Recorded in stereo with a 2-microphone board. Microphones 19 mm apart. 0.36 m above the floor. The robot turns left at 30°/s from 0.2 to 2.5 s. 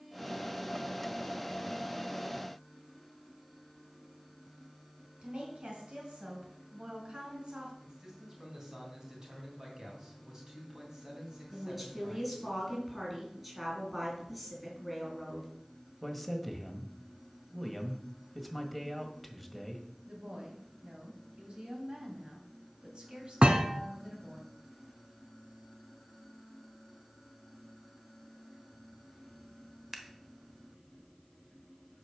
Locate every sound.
5.2 s a woman speaking: 65° right (ahead or behind), 3.5 m
7.8 s a man speaking: 25° right (ahead or behind), 3.5 m
11.5 s a woman speaking: 10° right (ahead or behind), 5 m
16.0 s a man speaking: 5° right (ahead or behind), 1.6 m
20.1 s a woman speaking: 60° right (ahead or behind), 3 m
23.4 s a thud: 85° right, 1.0 m
29.9 s scissors: 10° right (ahead or behind), 1.2 m